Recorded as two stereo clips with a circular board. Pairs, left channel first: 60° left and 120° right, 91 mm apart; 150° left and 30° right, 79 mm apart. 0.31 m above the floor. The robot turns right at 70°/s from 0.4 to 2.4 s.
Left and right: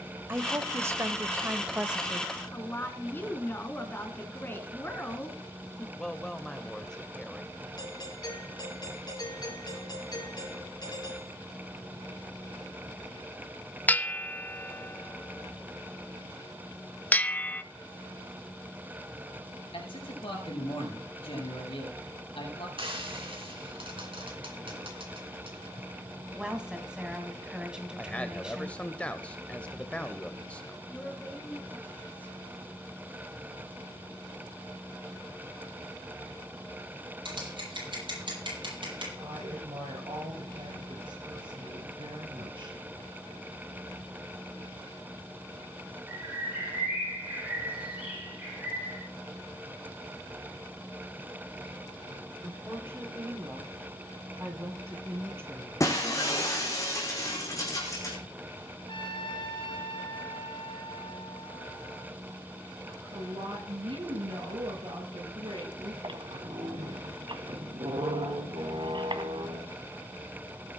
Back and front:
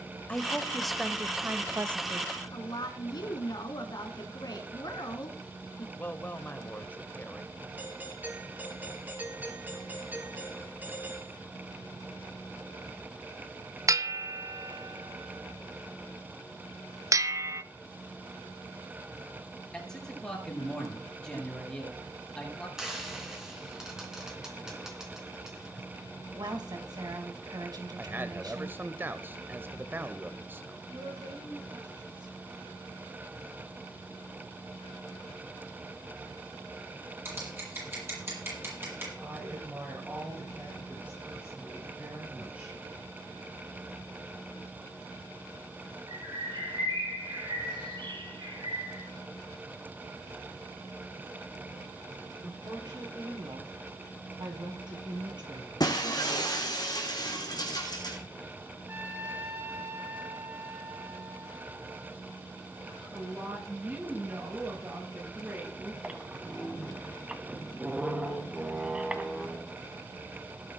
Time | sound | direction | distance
0.3 | a woman speaking | 155° right | 0.9 m
2.3 | a woman speaking | 120° left | 3 m
6.0 | a woman speaking | 135° left | 1.0 m
7.8 | a doorbell | 30° left | 3.5 m
13.9 | a bell | 5° right | 0.6 m
19.7 | a man speaking | 70° left | 7 m
22.8 | frying | 115° right | 3.5 m
26.3 | a woman speaking | 40° right | 2.5 m
28.0 | a man speaking | straight ahead | 1.1 m
30.9 | a woman speaking | 10° right | 5 m
37.2 | scissors | 90° right | 8.5 m
39.1 | a woman speaking | 105° right | 8 m
46.1 | a bird | 50° right | 7.5 m
52.4 | a woman speaking | 55° right | 6 m
55.8 | breaking glass | 115° left | 3.5 m
58.9 | a trumpet | 35° left | 1.9 m
62.9 | a woman speaking | 95° right | 7.5 m
66.0 | a squeak | 105° right | 1.7 m